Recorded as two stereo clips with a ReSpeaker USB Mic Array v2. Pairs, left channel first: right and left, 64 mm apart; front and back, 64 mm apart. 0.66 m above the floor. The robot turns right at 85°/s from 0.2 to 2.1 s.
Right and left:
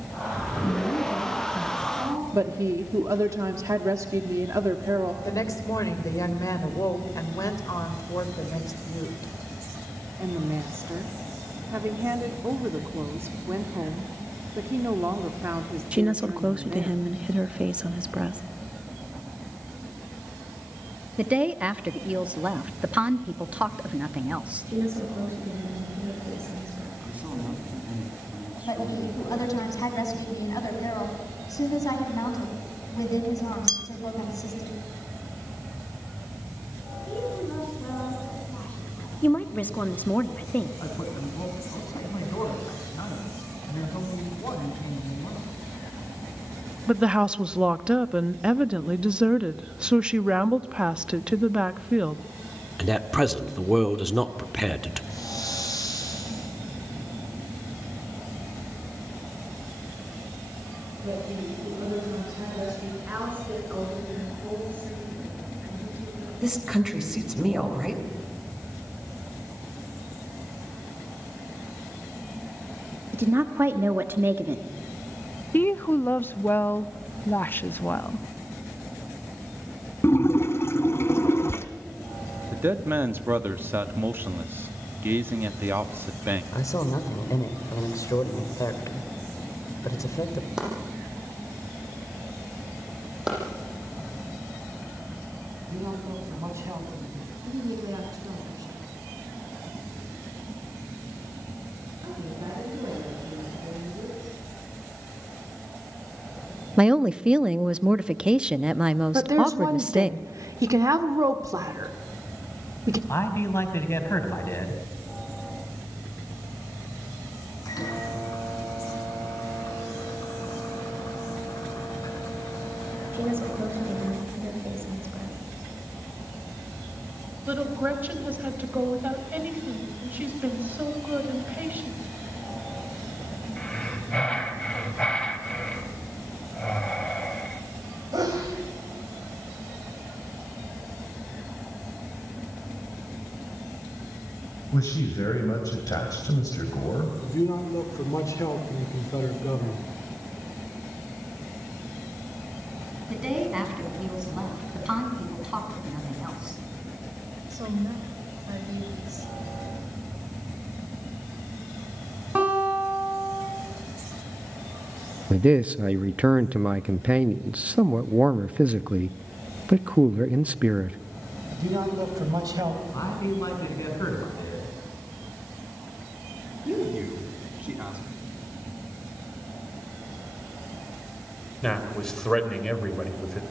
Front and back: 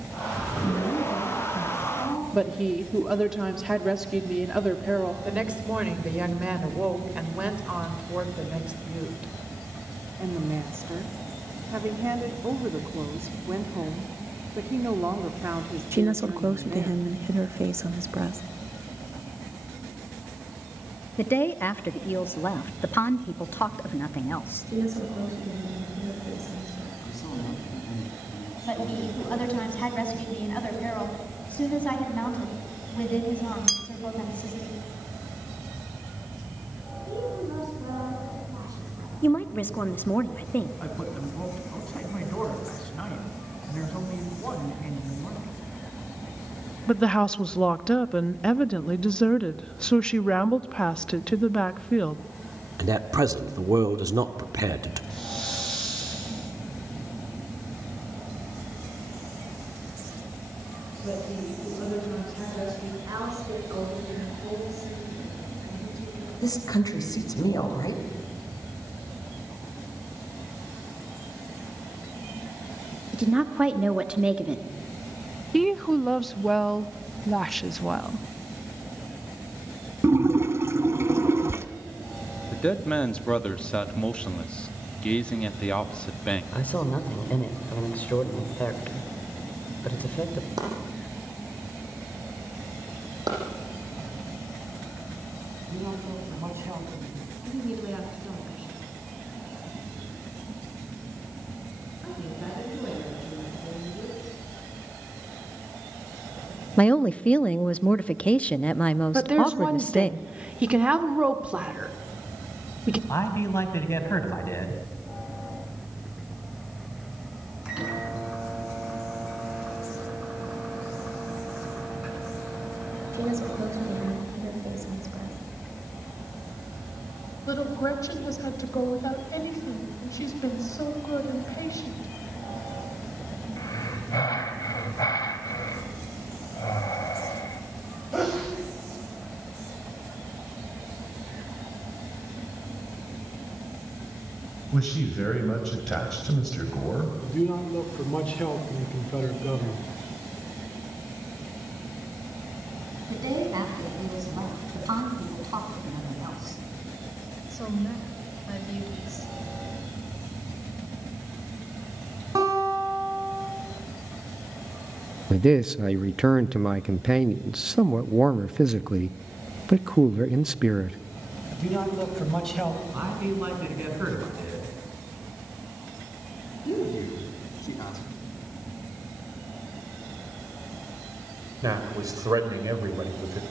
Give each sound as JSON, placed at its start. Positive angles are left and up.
{"t": 0.6, "sound": "a woman speaking", "azimuth_deg": -75, "distance_m": 5.0}
{"t": 2.3, "sound": "a woman speaking", "azimuth_deg": 100, "distance_m": 1.2}
{"t": 5.2, "sound": "a woman speaking", "azimuth_deg": -110, "distance_m": 3.0}
{"t": 10.2, "sound": "a woman speaking", "azimuth_deg": 135, "distance_m": 1.2}
{"t": 15.9, "sound": "a woman speaking", "azimuth_deg": 155, "distance_m": 0.7}
{"t": 21.2, "sound": "a woman speaking", "azimuth_deg": 30, "distance_m": 0.8}
{"t": 24.7, "sound": "a woman speaking", "azimuth_deg": 140, "distance_m": 8.5}
{"t": 27.0, "sound": "a man speaking", "azimuth_deg": 20, "distance_m": 5.0}
{"t": 28.6, "sound": "a woman speaking", "azimuth_deg": -70, "distance_m": 6.0}
{"t": 33.7, "sound": "a bell", "azimuth_deg": 90, "distance_m": 0.5}
{"t": 37.1, "sound": "a woman speaking", "azimuth_deg": -160, "distance_m": 7.5}
{"t": 39.2, "sound": "a woman speaking", "azimuth_deg": -45, "distance_m": 1.3}
{"t": 40.8, "sound": "a man speaking", "azimuth_deg": -80, "distance_m": 6.0}
{"t": 46.9, "sound": "a woman speaking", "azimuth_deg": 45, "distance_m": 0.6}
{"t": 52.8, "sound": "a man speaking", "azimuth_deg": 175, "distance_m": 1.3}
{"t": 55.1, "sound": "a hiss", "azimuth_deg": -85, "distance_m": 6.0}
{"t": 61.0, "sound": "a woman speaking", "azimuth_deg": 85, "distance_m": 9.0}
{"t": 63.0, "sound": "a woman speaking", "azimuth_deg": 150, "distance_m": 8.5}
{"t": 66.4, "sound": "a woman speaking", "azimuth_deg": 10, "distance_m": 3.5}
{"t": 73.1, "sound": "a woman speaking", "azimuth_deg": 115, "distance_m": 1.3}
{"t": 75.5, "sound": "a woman speaking", "azimuth_deg": -85, "distance_m": 0.5}
{"t": 80.0, "sound": "a splash", "azimuth_deg": -135, "distance_m": 1.2}
{"t": 82.5, "sound": "a man speaking", "azimuth_deg": 60, "distance_m": 1.0}
{"t": 86.5, "sound": "a man speaking", "azimuth_deg": -65, "distance_m": 2.5}
{"t": 90.6, "sound": "chopping", "azimuth_deg": 170, "distance_m": 6.5}
{"t": 95.6, "sound": "a man speaking", "azimuth_deg": 130, "distance_m": 5.0}
{"t": 97.4, "sound": "a woman speaking", "azimuth_deg": 110, "distance_m": 6.0}
{"t": 102.0, "sound": "a woman speaking", "azimuth_deg": 85, "distance_m": 7.0}
{"t": 106.8, "sound": "a woman speaking", "azimuth_deg": 35, "distance_m": 0.6}
{"t": 109.1, "sound": "a woman speaking", "azimuth_deg": 110, "distance_m": 1.6}
{"t": 113.1, "sound": "a man speaking", "azimuth_deg": -45, "distance_m": 4.0}
{"t": 117.7, "sound": "a microwave", "azimuth_deg": -105, "distance_m": 6.5}
{"t": 123.1, "sound": "a woman speaking", "azimuth_deg": 140, "distance_m": 4.0}
{"t": 127.5, "sound": "a woman speaking", "azimuth_deg": 30, "distance_m": 4.5}
{"t": 133.6, "sound": "breathing", "azimuth_deg": -15, "distance_m": 3.5}
{"t": 138.1, "sound": "a sneeze", "azimuth_deg": 95, "distance_m": 4.0}
{"t": 144.7, "sound": "a man speaking", "azimuth_deg": -85, "distance_m": 3.0}
{"t": 147.2, "sound": "a man speaking", "azimuth_deg": -70, "distance_m": 2.0}
{"t": 153.1, "sound": "a woman speaking", "azimuth_deg": 165, "distance_m": 6.0}
{"t": 157.5, "sound": "a woman speaking", "azimuth_deg": 85, "distance_m": 3.0}
{"t": 162.3, "sound": "a guitar", "azimuth_deg": 155, "distance_m": 8.5}
{"t": 165.3, "sound": "a man speaking", "azimuth_deg": 115, "distance_m": 0.5}
{"t": 171.5, "sound": "a man speaking", "azimuth_deg": 85, "distance_m": 4.0}
{"t": 172.9, "sound": "a man speaking", "azimuth_deg": -120, "distance_m": 7.5}
{"t": 176.7, "sound": "a man speaking", "azimuth_deg": 25, "distance_m": 5.5}
{"t": 181.6, "sound": "a man speaking", "azimuth_deg": -170, "distance_m": 3.5}